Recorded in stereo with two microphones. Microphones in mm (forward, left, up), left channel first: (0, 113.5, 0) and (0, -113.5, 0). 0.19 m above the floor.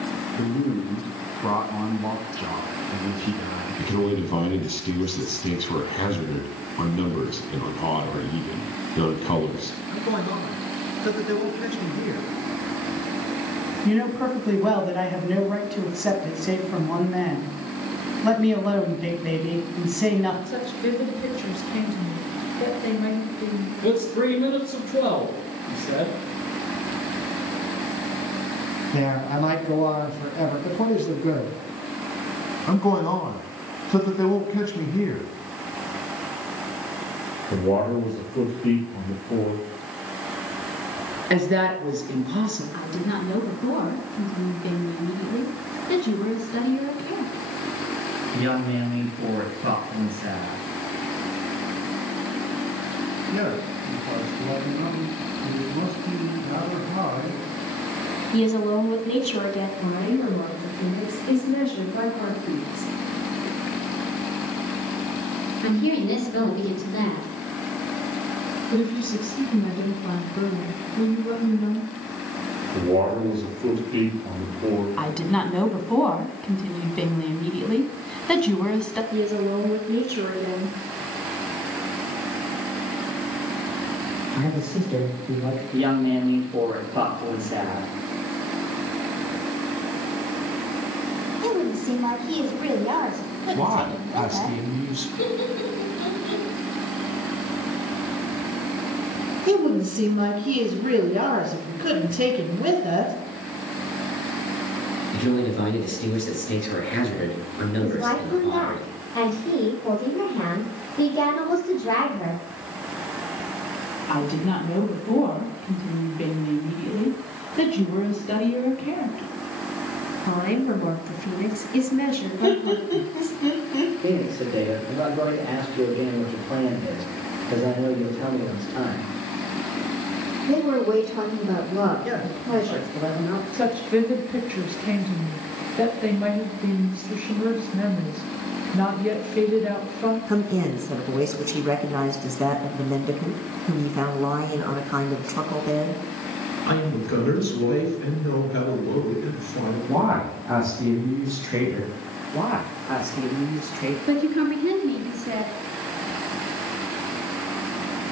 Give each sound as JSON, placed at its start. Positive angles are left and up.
{"t": 0.4, "sound": "a man speaking", "side_deg": 45, "distance_m": 2.0}
{"t": 3.8, "sound": "a man speaking", "side_deg": 25, "distance_m": 1.2}
{"t": 9.9, "sound": "a man speaking", "side_deg": 60, "distance_m": 2.0}
{"t": 13.8, "sound": "a man speaking", "side_deg": 0, "distance_m": 1.2}
{"t": 20.5, "sound": "a woman speaking", "side_deg": 55, "distance_m": 3.0}
{"t": 23.8, "sound": "a man speaking", "side_deg": 40, "distance_m": 3.5}
{"t": 28.9, "sound": "a man speaking", "side_deg": 30, "distance_m": 1.2}
{"t": 32.7, "sound": "a man speaking", "side_deg": 15, "distance_m": 1.0}
{"t": 37.5, "sound": "a man speaking", "side_deg": 35, "distance_m": 5.0}
{"t": 41.3, "sound": "a woman speaking", "side_deg": -55, "distance_m": 2.5}
{"t": 42.7, "sound": "a woman speaking", "side_deg": 50, "distance_m": 2.5}
{"t": 48.3, "sound": "a woman speaking", "side_deg": -65, "distance_m": 3.0}
{"t": 53.3, "sound": "a man speaking", "side_deg": -45, "distance_m": 2.0}
{"t": 58.3, "sound": "a woman speaking", "side_deg": 25, "distance_m": 1.3}
{"t": 59.8, "sound": "a woman speaking", "side_deg": 65, "distance_m": 5.0}
{"t": 65.6, "sound": "a woman speaking", "side_deg": 65, "distance_m": 4.0}
{"t": 68.7, "sound": "a woman speaking", "side_deg": 20, "distance_m": 1.9}
{"t": 72.7, "sound": "a man speaking", "side_deg": -25, "distance_m": 4.5}
{"t": 75.0, "sound": "a woman speaking", "side_deg": 5, "distance_m": 1.2}
{"t": 79.1, "sound": "a woman speaking", "side_deg": -45, "distance_m": 3.0}
{"t": 84.3, "sound": "a man speaking", "side_deg": -5, "distance_m": 3.5}
{"t": 85.7, "sound": "a woman speaking", "side_deg": -20, "distance_m": 4.5}
{"t": 91.4, "sound": "a woman speaking", "side_deg": -25, "distance_m": 1.7}
{"t": 93.5, "sound": "a woman speaking", "side_deg": -30, "distance_m": 1.3}
{"t": 95.2, "sound": "laughter", "side_deg": 70, "distance_m": 4.5}
{"t": 99.5, "sound": "a woman speaking", "side_deg": -35, "distance_m": 2.5}
{"t": 105.1, "sound": "a man speaking", "side_deg": 55, "distance_m": 3.5}
{"t": 107.8, "sound": "a woman speaking", "side_deg": 15, "distance_m": 3.5}
{"t": 114.1, "sound": "a woman speaking", "side_deg": 30, "distance_m": 4.5}
{"t": 120.3, "sound": "a woman speaking", "side_deg": 40, "distance_m": 1.6}
{"t": 122.4, "sound": "laughter", "side_deg": 15, "distance_m": 1.1}
{"t": 124.0, "sound": "a man speaking", "side_deg": -20, "distance_m": 5.0}
{"t": 130.5, "sound": "a woman speaking", "side_deg": -20, "distance_m": 3.5}
{"t": 132.0, "sound": "a man speaking", "side_deg": -5, "distance_m": 3.5}
{"t": 133.5, "sound": "a woman speaking", "side_deg": -5, "distance_m": 3.0}
{"t": 140.3, "sound": "a woman speaking", "side_deg": -10, "distance_m": 1.6}
{"t": 146.7, "sound": "a woman speaking", "side_deg": 65, "distance_m": 4.0}
{"t": 149.9, "sound": "a woman speaking", "side_deg": -15, "distance_m": 3.5}
{"t": 152.3, "sound": "a woman speaking", "side_deg": 10, "distance_m": 3.5}
{"t": 154.1, "sound": "a woman speaking", "side_deg": -45, "distance_m": 3.0}